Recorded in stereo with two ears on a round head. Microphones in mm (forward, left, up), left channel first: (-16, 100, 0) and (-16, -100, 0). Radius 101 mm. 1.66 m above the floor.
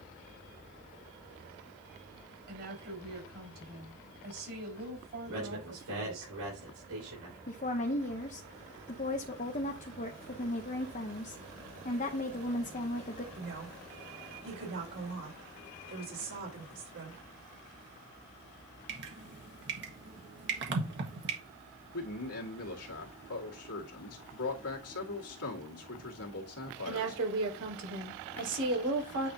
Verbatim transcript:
And after we are come to him, I see a little farther. The regiment was fed and caressed at station after. Before many years, the boys were old enough to work for the neighboring farms, and that made the woman's family a good... No, he could not go on. There was a sob in his throat. Whitten and Millishap, both surgeons, brought back several stones which resembled sapphires. And after we are come to him, I see a little far...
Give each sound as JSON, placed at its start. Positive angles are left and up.
{"t": 2.5, "sound": "a woman speaking", "side_deg": -55, "distance_m": 5.0}
{"t": 5.3, "sound": "a man speaking", "side_deg": -80, "distance_m": 4.5}
{"t": 7.5, "sound": "a woman speaking", "side_deg": 35, "distance_m": 0.7}
{"t": 13.3, "sound": "a woman speaking", "side_deg": -65, "distance_m": 4.0}
{"t": 18.9, "sound": "dripping", "side_deg": -55, "distance_m": 1.6}
{"t": 21.9, "sound": "a man speaking", "side_deg": 80, "distance_m": 2.0}
{"t": 26.9, "sound": "a woman speaking", "side_deg": -75, "distance_m": 4.5}